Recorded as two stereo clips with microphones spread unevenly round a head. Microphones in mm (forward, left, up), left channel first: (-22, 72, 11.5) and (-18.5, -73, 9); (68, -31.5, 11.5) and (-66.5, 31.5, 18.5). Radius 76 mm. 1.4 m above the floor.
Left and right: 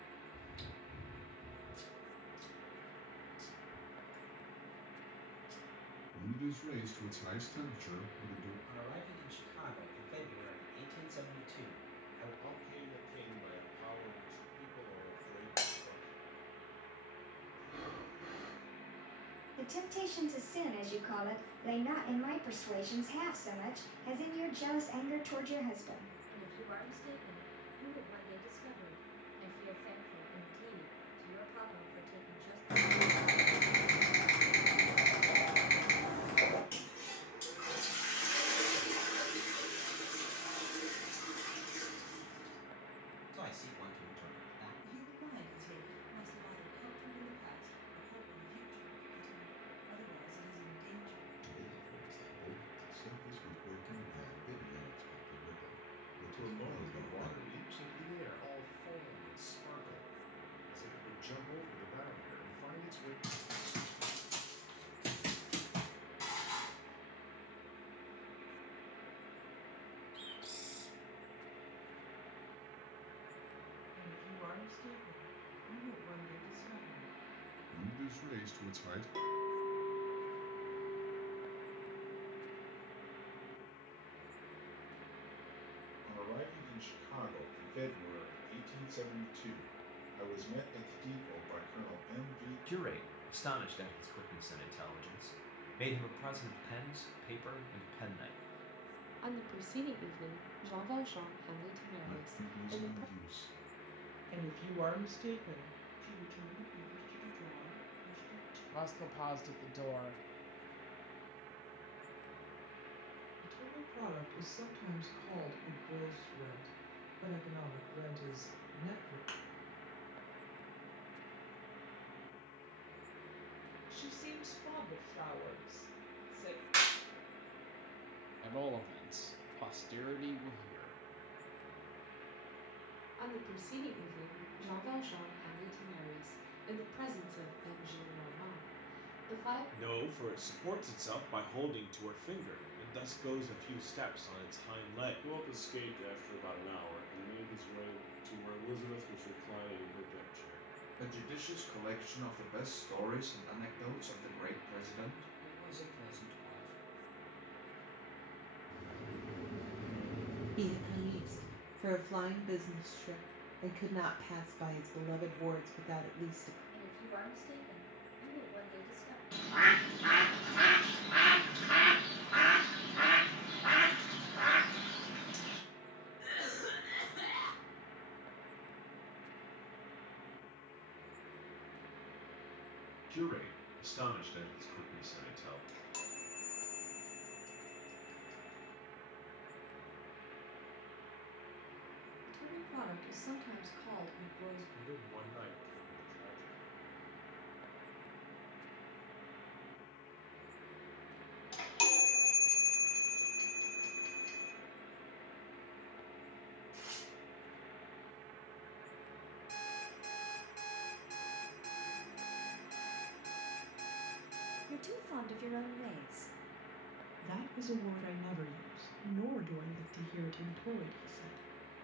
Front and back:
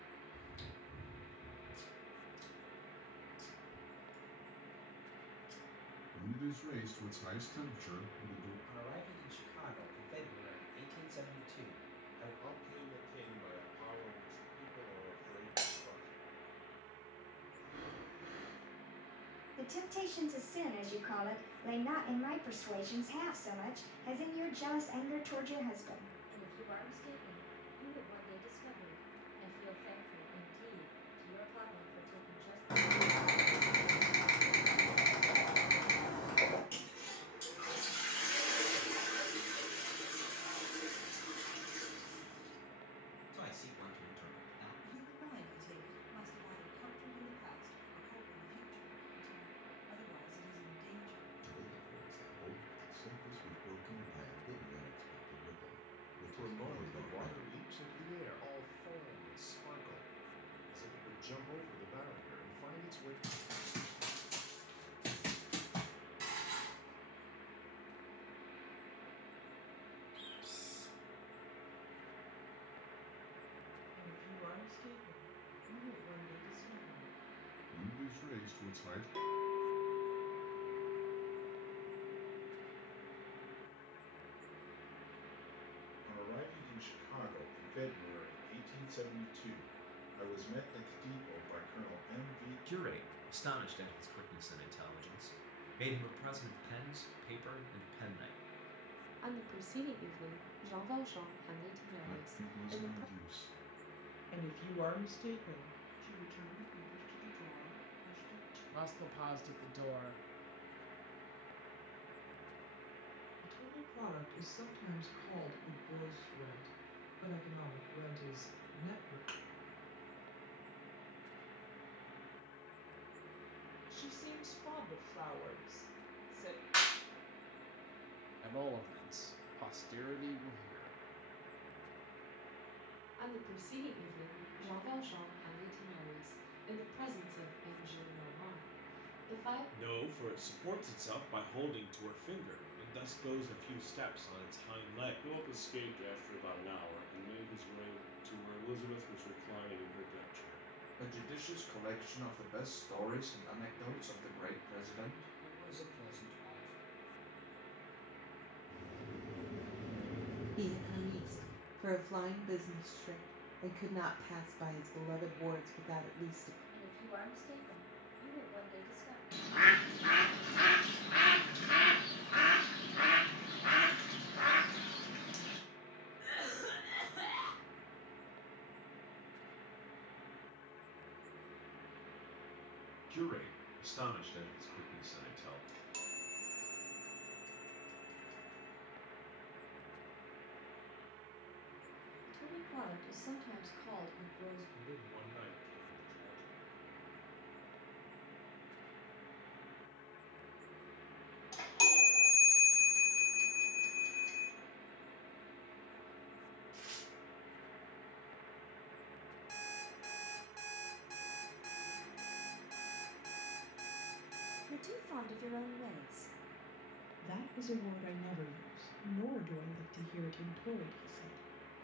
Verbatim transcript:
Food is raised to its highest temperature with a door. On arriving in Chicago in February eighteen seventy-two, all came attained by a power which the people are afraid to trust. The temptation to sin, as you call it, lay not in my persuasions half so much as in your jealous anger toward your husband. And if you are mistaken, you will one day discover it, and feel thankful indeed to your papa for taking just the So I see you want to interpret that. If you would mind, Miss Lady, must abide comfort in the past with hope in the future, he continued. Otherwise it is in danger. Today, for example, Cynthia's report came back with an unexpected reply. The torpedo the water leaps into the air, all foam and sparkle, as if it would jump over the barrier and find its way. And if you are mistaken, you will one day discover it. Food is raised to its highest. On arriving in Chicago in February eighteen seventy-two, I was met at the depot by Colonel M V Curate, astonished at his quickness and intelligence, made him a present of pens, paper, and a penknife. On the preceding evening, Jean Valjean handed to Marius it was in no use. And if you are mistaken, she returned the papers to the drawer, pushed it. Roscoe paused at the door. The total product is sometimes called a gross rent, but economic rent is net rent. She seems fond of flowers, said. At all events, posterity will hear. On the preceding evening, Jean Valjean handed to Marius, in the presence of M. Gillenormand, the five. No, for it supports itself by holding to her finger, and thus goes a few steps on its hind leg. Philip escaped after about an hour, and made his way to where Elizabeth was reclining in her deck chair. A judicious collection of the best stories and anecdotes of the great president. It was a pleasant drive. He had come east for a flying business trip, and could not pass by his beloved wards without at least a. And if you are mistaken, you will one day discover. Curate, astonished at his quickness and intelligence. The total product is sometimes called a gross. And in one night came the tragedy. You're too fond of your own ways. That is a word I never use, nor do I like to hear it employed, he said.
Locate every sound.
0.3 s chewing: 30° right, 1.5 m
6.1 s a man speaking: 125° right, 1.7 m
8.7 s a man speaking: 115° right, 1.7 m
12.4 s a man speaking: 50° left, 0.8 m
15.6 s breaking glass: 135° left, 0.5 m
17.6 s breathing: 175° right, 1.0 m
19.6 s a woman speaking: 130° right, 1.7 m
26.3 s a woman speaking: 70° right, 1.1 m
32.7 s typing on a keyboard: 40° left, 0.9 m
36.7 s a toilet flushing: 40° left, 1.0 m
43.3 s a man speaking: 20° right, 1.5 m
44.8 s a woman speaking: 115° right, 1.9 m
51.4 s a man speaking: 50° left, 0.8 m
56.4 s a man speaking: 45° left, 0.8 m
63.2 s running footsteps: 170° left, 1.4 m; by 65.9 s 95° right, 1.9 m
66.2 s dishes clattering: 160° left, 0.8 m
70.1 s a bird: 115° right, 1.7 m
74.0 s a woman speaking: 165° right, 1.6 m
77.7 s a man speaking: 105° right, 0.6 m
79.2 s a clink: 155° right, 0.9 m
86.0 s a man speaking: 35° right, 1.3 m
92.7 s a man speaking: 170° left, 0.8 m
99.2 s a woman speaking: 140° right, 0.5 m
102.0 s a man speaking: 70° left, 0.8 m
104.3 s a woman speaking: 50° right, 0.6 m
106.0 s a woman speaking: 115° right, 2.0 m
108.7 s a woman speaking: 160° left, 0.6 m
113.4 s a woman speaking: 45° right, 1.1 m
119.3 s a thud: 95° left, 1.1 m
123.9 s a woman speaking: 45° left, 0.8 m
126.7 s a clap: 110° right, 1.6 m
128.4 s a man speaking: 135° right, 0.5 m
133.2 s a woman speaking: 150° right, 1.3 m
139.7 s a man speaking: 150° right, 0.7 m
145.2 s a man speaking: 25° left, 0.8 m
151.0 s a man speaking: 110° right, 1.3 m
155.4 s a man speaking: 115° right, 1.0 m
158.7 s a sliding door: 40° left, 1.2 m
160.6 s a woman speaking: 135° right, 0.5 m
166.7 s a woman speaking: 55° left, 1.0 m
169.3 s a bird: 5° left, 0.9 m
176.2 s a cough: 50° left, 1.0 m
183.1 s a man speaking: 120° right, 1.8 m
185.7 s a chime: 130° left, 0.7 m
192.3 s a woman speaking: 90° right, 1.0 m
194.8 s a man speaking: 160° right, 0.8 m
201.5 s a chime: 40° left, 0.6 m
206.7 s tearing paper: 165° right, 0.6 m
209.5 s an alarm clock: 115° right, 1.9 m
214.7 s a woman speaking: 135° right, 0.7 m
217.2 s a woman speaking: 70° right, 0.7 m